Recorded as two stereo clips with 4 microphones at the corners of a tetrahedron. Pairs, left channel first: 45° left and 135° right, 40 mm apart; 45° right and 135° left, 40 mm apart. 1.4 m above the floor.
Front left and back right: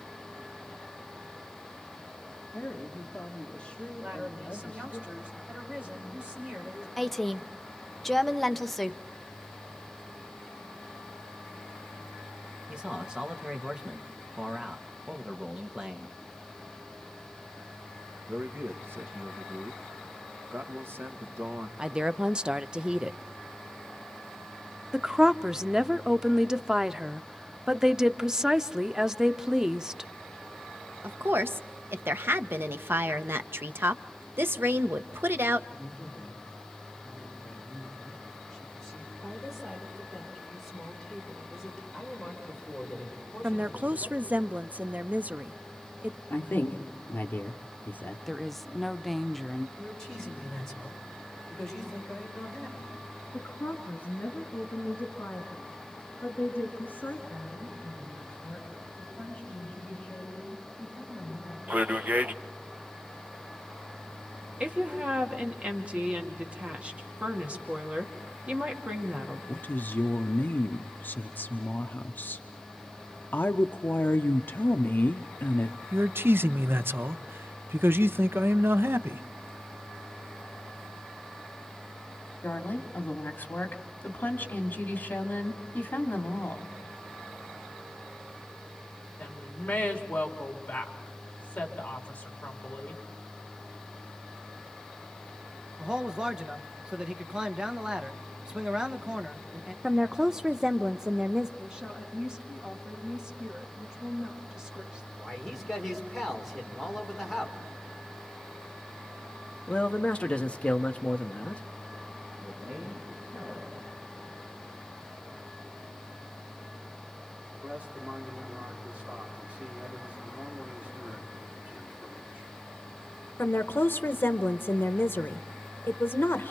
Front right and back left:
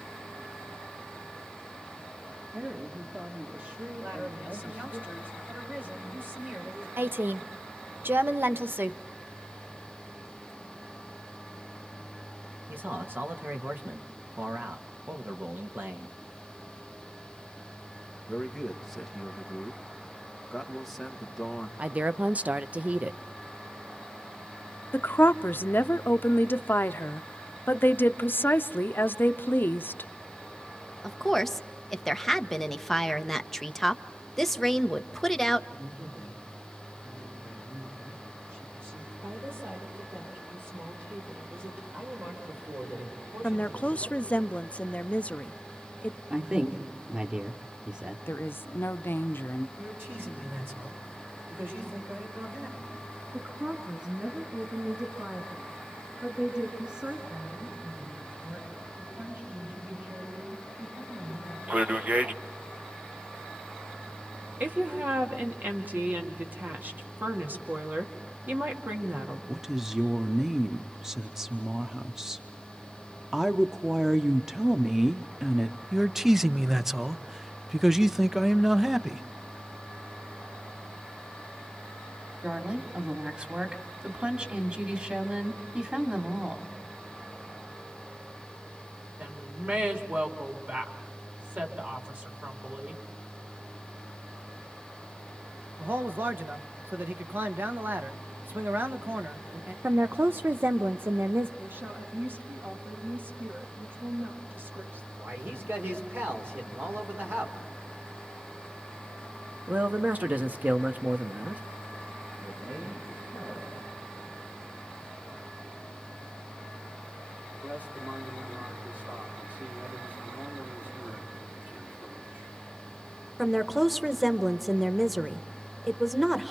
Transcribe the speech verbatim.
Latterly, some youngsters had arisen who sneered at eighteen. German lentil soup. He saw a solitary horseman far out over the rolling plain. Very good, said he of the group. That will send the dawn. I thereupon started to heed it. The croppers never openly defied her, but they did precisely as they pleased. Of course, if there had been any fire in that treetop, this rain would put it out. From their close resemblance in their misery, it... I think, my dear, he said, there is no danger in... You're teasing me, that's all. Because you think I am not happy. The croppers never openly defied her, but they did precisely. Clear to engage. If you have an empty and detached furnace boiler, you might bring that over. What is your name? Said Marhouse. I require you tell me, and it... You're teasing me, that's all, because you think I am not happy. Darling of the waxwork, the punch in Judy Sherman, you found them all. Then we may as well go back, said the officer grumpily. The hall was large enough so that he could climb down the ladder, swing around the corner, and... From their close resemblance in their misery, they shall at least be offered me spirit, which will not disgrace them. Why, he's got his pals hidden all over the house. Well, the master doesn't scale much more than that. Rest among the monarch's stock and see evidence of normal spirit. From their close resemblance in their misery, it was not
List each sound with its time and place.
2.5 s a woman speaking: 100° left, 2 m
4.0 s a woman speaking: 165° left, 6.5 m
7.0 s a woman speaking: 130° left, 0.8 m
12.7 s a man speaking: 155° left, 2 m
18.3 s a man speaking: 135° right, 1.7 m
21.8 s a woman speaking: 165° left, 0.5 m
24.9 s a woman speaking: 60° right, 0.7 m
31.0 s a woman speaking: 125° right, 1.1 m
35.7 s a man speaking: 125° left, 7.5 m
39.2 s a woman speaking: 135° left, 4.5 m
41.9 s a man speaking: 125° left, 5 m
43.4 s a woman speaking: 95° right, 0.6 m
46.3 s a man speaking: 75° left, 3 m
48.3 s a woman speaking: 45° right, 0.6 m
49.8 s a man speaking: 125° left, 6 m
53.3 s a woman speaking: 75° left, 3 m
57.3 s a woman speaking: 105° left, 7.5 m
61.7 s a man speaking: 175° right, 1.6 m
64.6 s a woman speaking: 170° left, 2.5 m
69.5 s a woman speaking: 65° left, 0.7 m
75.9 s a man speaking: 145° right, 0.7 m
82.4 s a woman speaking: 80° left, 3 m
89.2 s a woman speaking: 100° left, 4 m
95.8 s a man speaking: 155° left, 1.2 m
99.8 s a woman speaking: 150° left, 0.7 m
101.6 s a woman speaking: 155° left, 2.5 m
105.2 s a man speaking: 135° left, 4 m
109.7 s a man speaking: 100° left, 1.1 m
112.4 s a man speaking: 165° left, 9 m
117.5 s a man speaking: 175° left, 4 m
123.4 s a woman speaking: 50° left, 0.9 m